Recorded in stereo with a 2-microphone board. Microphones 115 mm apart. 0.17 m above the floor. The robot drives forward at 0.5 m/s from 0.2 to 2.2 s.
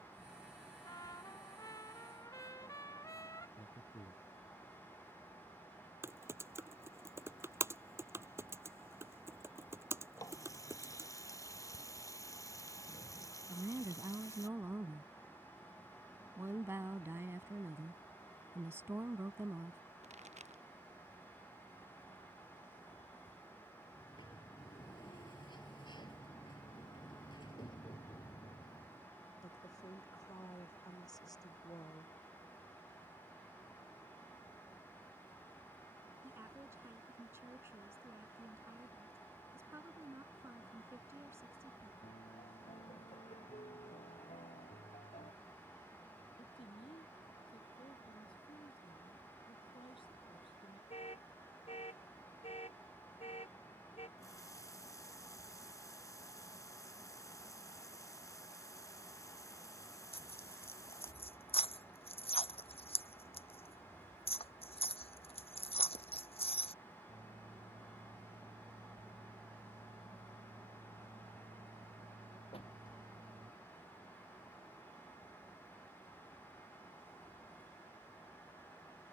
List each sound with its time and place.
0.8 s a trumpet: 35° left (ahead or behind); by 3.5 s 30° left (ahead or behind)
3.6 s a man speaking: 35° left (ahead or behind)
6.0 s typing on a keyboard: 25° right (ahead or behind)
10.2 s a running tap: 30° left (ahead or behind)
13.5 s a woman speaking: 20° right (ahead or behind)
20.0 s a pop: 85° right
23.9 s a sliding door: 40° left (ahead or behind)
29.4 s a woman speaking: 35° left (ahead or behind)
36.2 s a woman speaking: 25° right (ahead or behind)
42.0 s a piano: 80° left
46.4 s a woman speaking: 50° left (ahead or behind)
50.9 s an alarm: 65° left (ahead or behind)
54.2 s a running tap: 30° left (ahead or behind)
60.1 s tearing paper: 60° left (ahead or behind)
67.1 s a microwave: 40° right (ahead or behind)
72.5 s a door slam: 55° left (ahead or behind)